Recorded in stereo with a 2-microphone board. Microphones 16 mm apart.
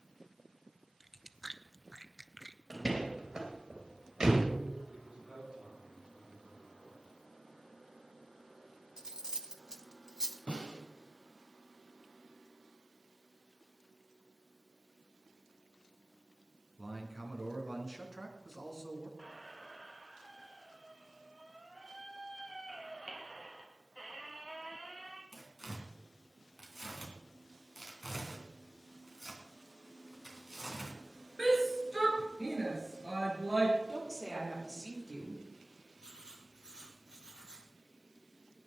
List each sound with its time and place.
1.0 s chewing: 5° right (ahead or behind), 0.6 m
2.7 s a door slam: 50° right (ahead or behind), 3 m
4.9 s a man speaking: 75° right (ahead or behind), 8 m
9.0 s cutlery clinking: 40° right (ahead or behind), 1.0 m
10.5 s a snare drum: 80° left, 4.5 m
16.8 s a man speaking: 5° right (ahead or behind), 3 m
19.2 s a squeak: 15° right (ahead or behind), 1.8 m
25.3 s tearing paper: 10° right (ahead or behind), 3 m
31.4 s a shout: 5° right (ahead or behind), 4 m
33.9 s a woman speaking: 25° right (ahead or behind), 7.5 m
36.0 s writing: 65° right (ahead or behind), 4 m